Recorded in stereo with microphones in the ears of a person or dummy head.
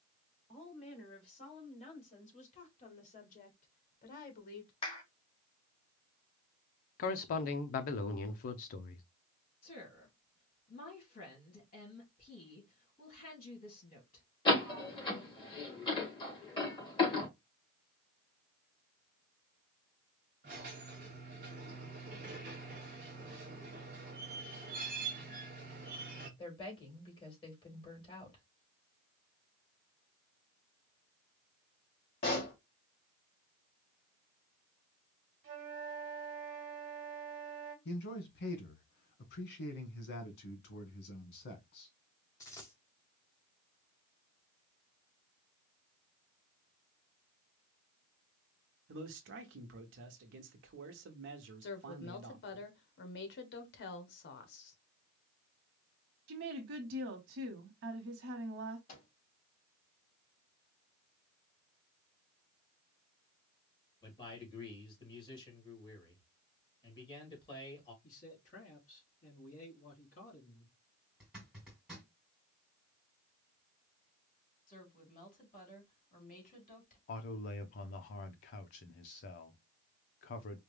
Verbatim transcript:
All manner of solemn nonsense was talked on the subject, but I believed corresponding Babylonian food stories. Sir, my friend M P will hand you this note. They're begging because they've been burnt out. He enjoys Pater, appreciating his attitude toward his own sex. The most striking protest against the coercive measures served with melted adopted. butter or maitre d'hotel sauce. She made a good deal, too, out of his having lost. But by degrees the musician grew weary and began to play. He set traps, and we ate what he caught in them. Served with melted butter or maitre d'hotel. Otto lay upon the hard couch in his cell, covered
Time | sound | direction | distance
0.5 | a woman speaking | 40° left (ahead or behind) | 3.5 m
4.8 | a clap | 30° left (ahead or behind) | 1.7 m
7.0 | a man speaking | 50° left (ahead or behind) | 0.7 m
9.6 | a woman speaking | 50° left (ahead or behind) | 2.5 m
14.4 | a door slam | 30° left (ahead or behind) | 2.5 m
20.4 | a squeak | 30° right (ahead or behind) | 1.2 m
26.4 | a woman speaking | 30° left (ahead or behind) | 3.5 m
32.2 | a pop | 25° left (ahead or behind) | 1.3 m
35.4 | a flute | 40° right (ahead or behind) | 2 m
37.9 | a man speaking | 65° left (ahead or behind) | 1.4 m
42.4 | a dropped coin | 20° left (ahead or behind) | 2.0 m
48.9 | a man speaking | 55° right (ahead or behind) | 1.1 m
51.6 | a woman speaking | 65° left (ahead or behind) | 1.1 m
56.3 | a woman speaking | 60° right (ahead or behind) | 1.3 m
58.9 | a microwave | 45° left (ahead or behind) | 2.5 m
64.0 | a man speaking | 30° left (ahead or behind) | 3 m
68.0 | a man speaking | 55° left (ahead or behind) | 3 m
71.2 | a zipper | 5° right (ahead or behind) | 1.8 m
74.7 | a woman speaking | 50° left (ahead or behind) | 3.5 m
77.1 | a man speaking | 40° left (ahead or behind) | 0.7 m